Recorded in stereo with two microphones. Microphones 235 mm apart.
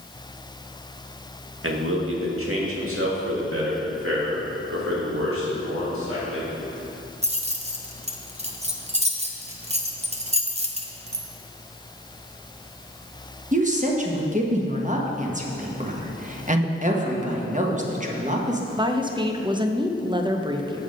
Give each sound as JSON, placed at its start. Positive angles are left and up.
{"t": 1.6, "sound": "a man speaking", "side_deg": -65, "distance_m": 1.2}
{"t": 7.2, "sound": "keys jangling", "side_deg": -25, "distance_m": 0.9}
{"t": 13.5, "sound": "a woman speaking", "side_deg": -30, "distance_m": 1.1}
{"t": 18.7, "sound": "a woman speaking", "side_deg": -20, "distance_m": 0.7}